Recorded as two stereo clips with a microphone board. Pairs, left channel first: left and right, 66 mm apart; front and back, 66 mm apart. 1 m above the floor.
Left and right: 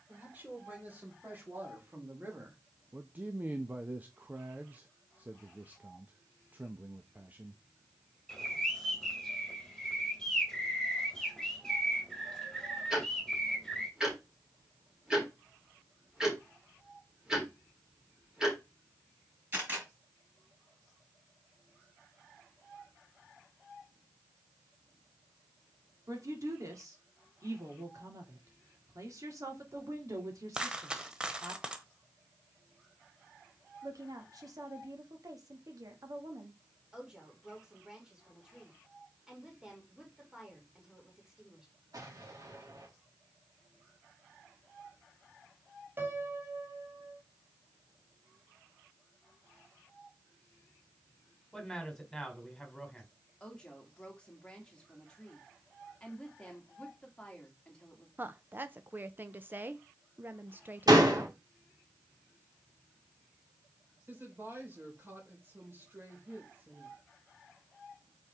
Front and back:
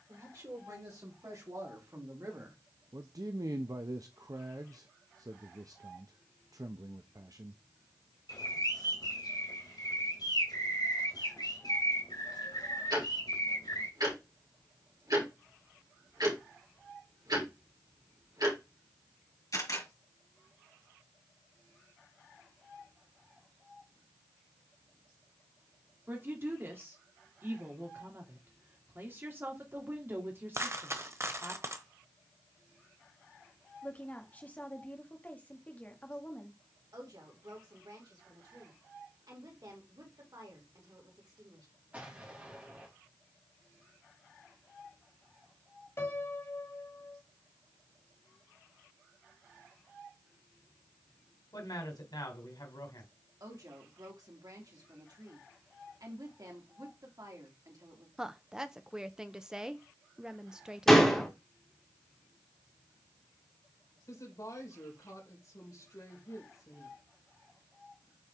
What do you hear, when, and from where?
0.1 s a man speaking: 155° right, 4 m; by 2.6 s 140° right, 1.7 m
2.9 s a man speaking: 150° right, 0.6 m
8.3 s a bird: 5° left, 3 m
12.9 s ticking: 170° right, 3.5 m
19.5 s a camera shutter: 30° right, 4.5 m
26.1 s a woman speaking: 125° right, 2.5 m
30.5 s a dropped coin: 160° right, 1.0 m
33.8 s a woman speaking: 65° right, 1.9 m
36.9 s a woman speaking: 170° right, 3 m
41.9 s an explosion: 110° right, 2.5 m
46.0 s a piano: 40° right, 1.3 m
51.5 s a man speaking: 5° left, 3 m
53.4 s a woman speaking: 165° left, 2 m
58.2 s a woman speaking: 110° right, 0.7 m
60.9 s a door slam: 85° right, 1.9 m
64.1 s a woman speaking: 35° right, 4 m